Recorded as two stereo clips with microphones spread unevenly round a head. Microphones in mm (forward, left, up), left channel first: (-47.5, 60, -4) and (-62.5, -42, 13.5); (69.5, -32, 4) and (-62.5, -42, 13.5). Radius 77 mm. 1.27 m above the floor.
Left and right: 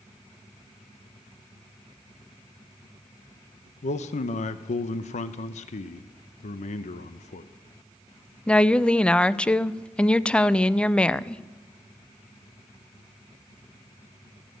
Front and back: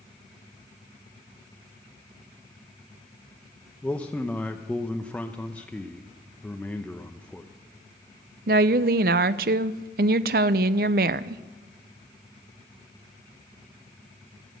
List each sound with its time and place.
3.8 s a man speaking: 85° left, 0.6 m
8.5 s a woman speaking: 160° left, 0.5 m